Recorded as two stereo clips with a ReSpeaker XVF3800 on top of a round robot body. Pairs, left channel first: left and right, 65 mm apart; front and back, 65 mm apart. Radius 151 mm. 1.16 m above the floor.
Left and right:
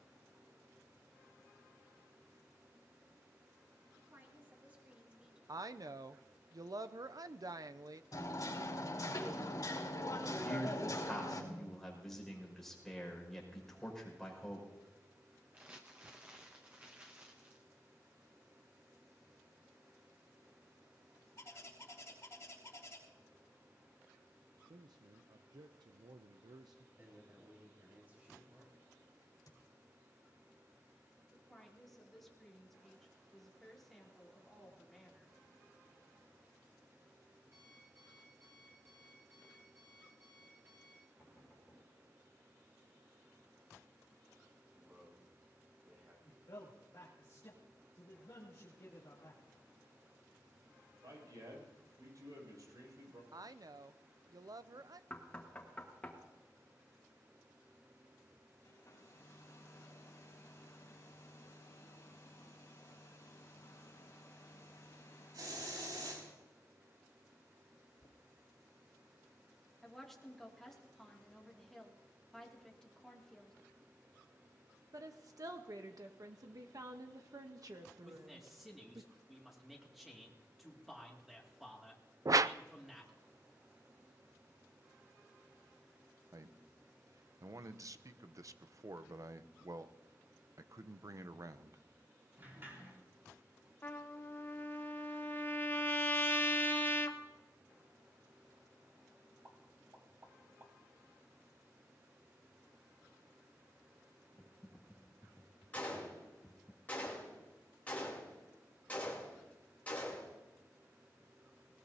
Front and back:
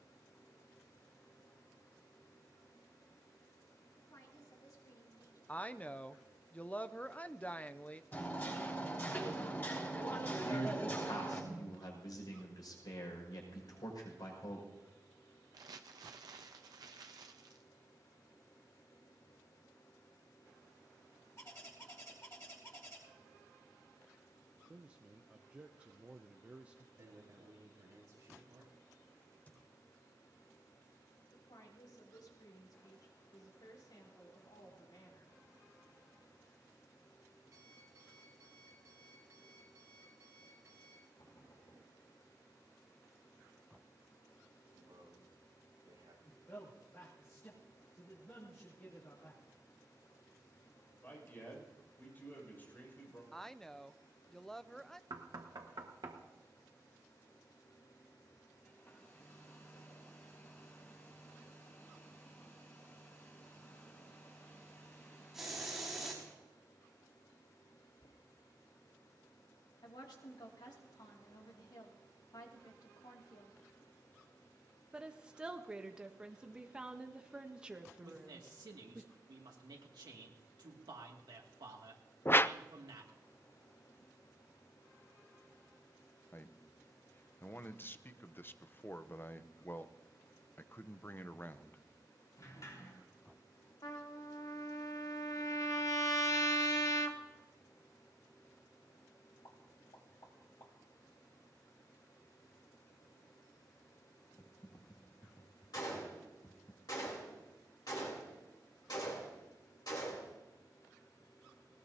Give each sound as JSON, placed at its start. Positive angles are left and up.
{"t": 4.0, "sound": "a woman speaking", "azimuth_deg": -40, "distance_m": 2.5}
{"t": 5.5, "sound": "a woman speaking", "azimuth_deg": -70, "distance_m": 0.6}
{"t": 8.1, "sound": "hammering", "azimuth_deg": 60, "distance_m": 5.0}
{"t": 10.4, "sound": "a man speaking", "azimuth_deg": 5, "distance_m": 5.5}
{"t": 15.5, "sound": "crumpling", "azimuth_deg": -165, "distance_m": 0.5}
{"t": 21.4, "sound": "a bird", "azimuth_deg": 45, "distance_m": 4.0}
{"t": 24.7, "sound": "a man speaking", "azimuth_deg": -110, "distance_m": 0.6}
{"t": 27.0, "sound": "a man speaking", "azimuth_deg": -150, "distance_m": 3.0}
{"t": 29.2, "sound": "a crack", "azimuth_deg": 65, "distance_m": 5.0}
{"t": 31.3, "sound": "a woman speaking", "azimuth_deg": 5, "distance_m": 4.0}
{"t": 37.5, "sound": "an alarm clock", "azimuth_deg": -145, "distance_m": 7.0}
{"t": 41.2, "sound": "knocking", "azimuth_deg": -15, "distance_m": 8.5}
{"t": 44.7, "sound": "a man speaking", "azimuth_deg": -150, "distance_m": 8.5}
{"t": 46.2, "sound": "a man speaking", "azimuth_deg": 45, "distance_m": 3.0}
{"t": 51.0, "sound": "a man speaking", "azimuth_deg": -60, "distance_m": 6.5}
{"t": 53.3, "sound": "a woman speaking", "azimuth_deg": -85, "distance_m": 0.6}
{"t": 55.1, "sound": "knocking", "azimuth_deg": 160, "distance_m": 1.6}
{"t": 58.6, "sound": "a hair dryer", "azimuth_deg": 50, "distance_m": 4.0}
{"t": 65.3, "sound": "a hiss", "azimuth_deg": -95, "distance_m": 5.5}
{"t": 68.0, "sound": "knocking", "azimuth_deg": 30, "distance_m": 1.0}
{"t": 69.8, "sound": "a woman speaking", "azimuth_deg": 5, "distance_m": 2.5}
{"t": 74.9, "sound": "a woman speaking", "azimuth_deg": -105, "distance_m": 1.2}
{"t": 78.0, "sound": "a man speaking", "azimuth_deg": 180, "distance_m": 2.5}
{"t": 82.2, "sound": "a whoosh", "azimuth_deg": -55, "distance_m": 0.5}
{"t": 86.3, "sound": "a man speaking", "azimuth_deg": -55, "distance_m": 0.8}
{"t": 92.4, "sound": "a sliding door", "azimuth_deg": -30, "distance_m": 3.5}
{"t": 93.8, "sound": "a trumpet", "azimuth_deg": 30, "distance_m": 1.0}
{"t": 99.5, "sound": "a pop", "azimuth_deg": -30, "distance_m": 1.6}
{"t": 104.4, "sound": "typing on a keyboard", "azimuth_deg": 35, "distance_m": 0.5}
{"t": 105.7, "sound": "a gunshot", "azimuth_deg": 20, "distance_m": 3.5}